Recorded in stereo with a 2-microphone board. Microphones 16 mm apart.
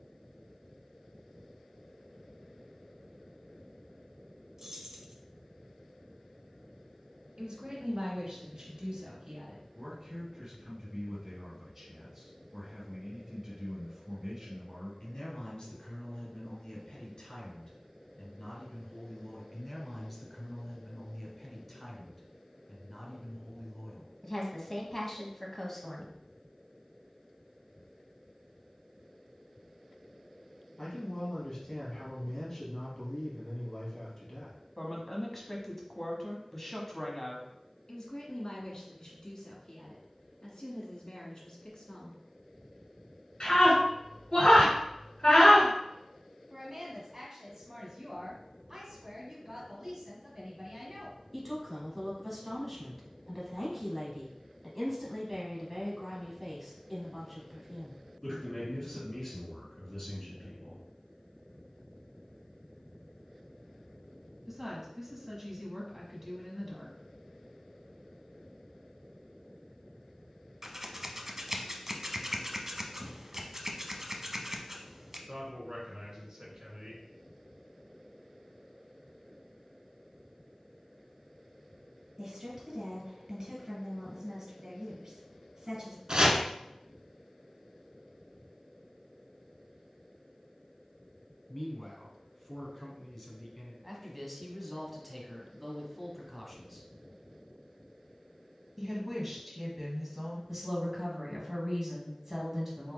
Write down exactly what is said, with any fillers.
It was greatly my wish that it should do so, he added. Were characters come to be what they are by chance? Or have we anything to do in the formation of our... In their minds, the Colonel had been only a petty tyrant, and not even wholly loyal. In their minds, the Colonel had been only a petty tyrant, and not even wholly loyal. It has the same passion for coastline. I can well understand how a man should not believe in any life after death. From an unexpected quarter, a shot rang out. It was greatly my wish that he should do so, he added, as soon as his marriage was fixed on. Ah! Wah! Ah! For a man that's actually as smart as you are, I swear you've got the least sense of anybody I know. He took them with a look of astonishment and a thank you, lady, and instantly buried a very grimy face in the bunch of perfume. Look at the magnificent mason work of this ancient people. Besides, this is such easy work I could do it in the dark. Dog will recognize it, said Kennedy. They stripped the dead and took from them what was most for their use, such as... Meanwhile, four companies of the enemy... After this, he resolved to take her, though with full precautions. He had wished he had been his own. The slow recovery of her reason settled into the moment.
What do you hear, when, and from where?
4.6 s keys jangling: 35° right (ahead or behind), 0.9 m
7.4 s a woman speaking: 50° right (ahead or behind), 2.0 m
9.8 s a man speaking: 20° right (ahead or behind), 1.4 m
15.0 s a man speaking: 45° left (ahead or behind), 2 m
19.5 s a man speaking: 5° left (ahead or behind), 1.4 m
24.2 s a woman speaking: 15° left (ahead or behind), 1.0 m
30.8 s a man speaking: 30° left (ahead or behind), 1.3 m
34.8 s a woman speaking: 15° left (ahead or behind), 1.0 m
37.9 s a woman speaking: 45° left (ahead or behind), 1.5 m
43.4 s a scream: 55° left (ahead or behind), 1.8 m
46.5 s a woman speaking: 30° right (ahead or behind), 1.2 m
51.3 s a woman speaking: centre (ahead or behind), 1.5 m
58.2 s a man speaking: 25° left (ahead or behind), 2 m
64.5 s a woman speaking: 15° right (ahead or behind), 1.2 m
70.6 s scissors: 20° right (ahead or behind), 0.6 m
75.3 s a man speaking: 50° right (ahead or behind), 2.0 m
82.2 s a woman speaking: 30° right (ahead or behind), 2 m
86.1 s chopping: 60° right (ahead or behind), 1.0 m
91.5 s a man speaking: 15° left (ahead or behind), 1.4 m
93.8 s a man speaking: centre (ahead or behind), 1.2 m
98.8 s a woman speaking: 10° right (ahead or behind), 1.1 m
100.5 s a woman speaking: 25° right (ahead or behind), 1.6 m